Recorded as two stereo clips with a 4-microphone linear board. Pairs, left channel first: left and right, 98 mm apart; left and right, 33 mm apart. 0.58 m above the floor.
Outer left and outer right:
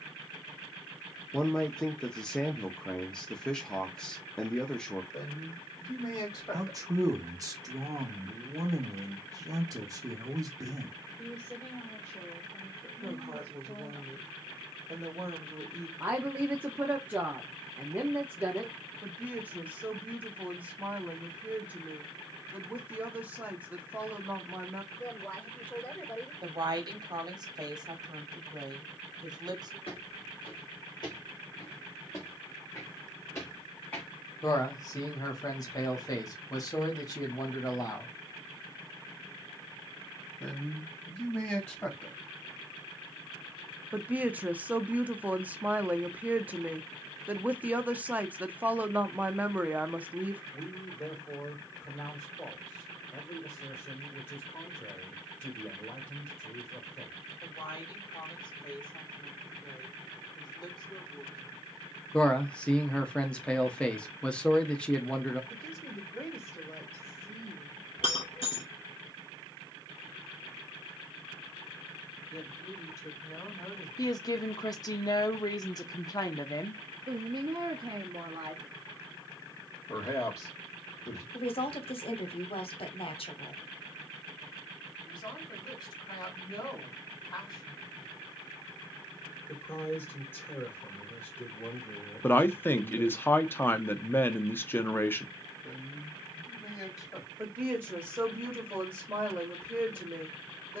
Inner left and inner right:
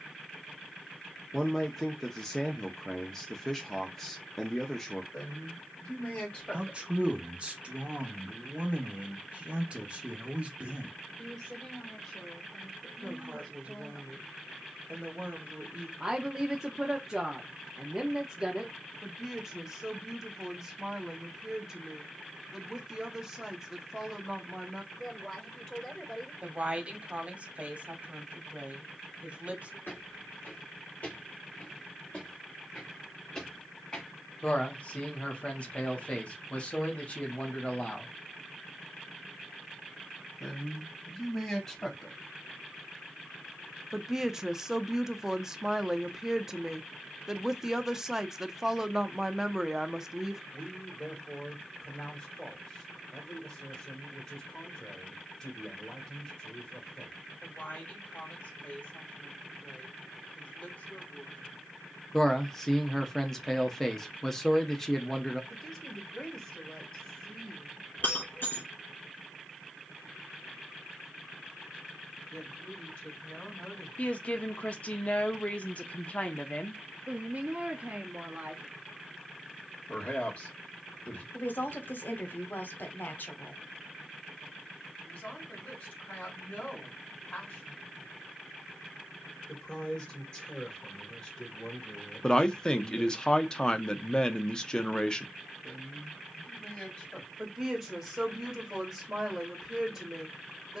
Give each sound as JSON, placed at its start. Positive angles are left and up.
{"t": 1.3, "sound": "a man speaking", "side_deg": 5, "distance_m": 0.7}
{"t": 5.1, "sound": "a man speaking", "side_deg": 40, "distance_m": 3.0}
{"t": 6.5, "sound": "a man speaking", "side_deg": -35, "distance_m": 1.2}
{"t": 11.2, "sound": "a woman speaking", "side_deg": 5, "distance_m": 1.8}
{"t": 13.0, "sound": "a woman speaking", "side_deg": -30, "distance_m": 1.5}
{"t": 16.0, "sound": "a woman speaking", "side_deg": -15, "distance_m": 0.9}
{"t": 19.0, "sound": "a woman speaking", "side_deg": -15, "distance_m": 1.3}
{"t": 24.9, "sound": "a woman speaking", "side_deg": 15, "distance_m": 2.5}
{"t": 26.4, "sound": "a woman speaking", "side_deg": -40, "distance_m": 1.2}
{"t": 29.9, "sound": "footsteps", "side_deg": 60, "distance_m": 2.0}
{"t": 34.4, "sound": "a man speaking", "side_deg": 35, "distance_m": 1.5}
{"t": 40.4, "sound": "a man speaking", "side_deg": 15, "distance_m": 3.0}
{"t": 43.9, "sound": "a woman speaking", "side_deg": -15, "distance_m": 0.6}
{"t": 50.5, "sound": "a man speaking", "side_deg": 20, "distance_m": 2.5}
{"t": 57.4, "sound": "a woman speaking", "side_deg": 45, "distance_m": 2.5}
{"t": 62.1, "sound": "a man speaking", "side_deg": 10, "distance_m": 0.8}
{"t": 65.5, "sound": "a woman speaking", "side_deg": 20, "distance_m": 3.0}
{"t": 68.0, "sound": "breaking glass", "side_deg": 60, "distance_m": 2.5}
{"t": 72.3, "sound": "a woman speaking", "side_deg": 35, "distance_m": 3.0}
{"t": 74.0, "sound": "a woman speaking", "side_deg": 40, "distance_m": 0.9}
{"t": 77.1, "sound": "a woman speaking", "side_deg": -40, "distance_m": 0.8}
{"t": 79.9, "sound": "a man speaking", "side_deg": 35, "distance_m": 2.0}
{"t": 81.3, "sound": "a woman speaking", "side_deg": 65, "distance_m": 1.2}
{"t": 85.0, "sound": "a woman speaking", "side_deg": 45, "distance_m": 3.5}
{"t": 89.5, "sound": "a man speaking", "side_deg": 20, "distance_m": 2.5}
{"t": 92.2, "sound": "a man speaking", "side_deg": 20, "distance_m": 0.6}
{"t": 95.6, "sound": "a man speaking", "side_deg": 35, "distance_m": 3.0}
{"t": 97.4, "sound": "a woman speaking", "side_deg": -20, "distance_m": 2.5}